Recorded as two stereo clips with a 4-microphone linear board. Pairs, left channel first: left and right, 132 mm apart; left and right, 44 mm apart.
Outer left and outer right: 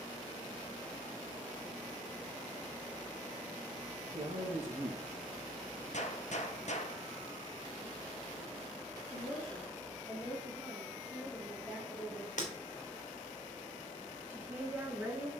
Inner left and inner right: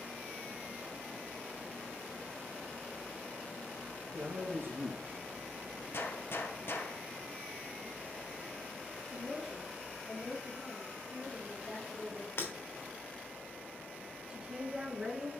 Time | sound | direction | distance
4.1 | a man speaking | 50° right (ahead or behind) | 4 m
5.9 | a gunshot | 60° left (ahead or behind) | 1.2 m
9.1 | a woman speaking | 5° left (ahead or behind) | 3.5 m
12.4 | breaking glass | 60° left (ahead or behind) | 3.5 m
14.3 | a woman speaking | 15° right (ahead or behind) | 1.7 m